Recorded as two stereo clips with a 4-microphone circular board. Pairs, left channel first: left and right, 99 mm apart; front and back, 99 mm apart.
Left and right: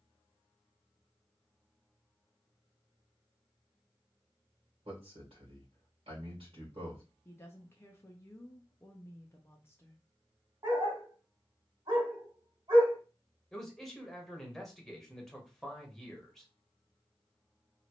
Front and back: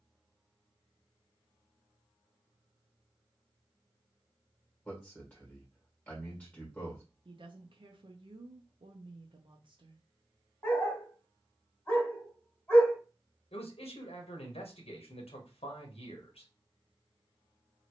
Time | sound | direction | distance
4.8 | a man speaking | 75° right | 1.7 m
7.2 | a woman speaking | 155° left | 0.6 m
10.6 | a dog barking | 65° right | 1.9 m
13.5 | a man speaking | 5° left | 1.2 m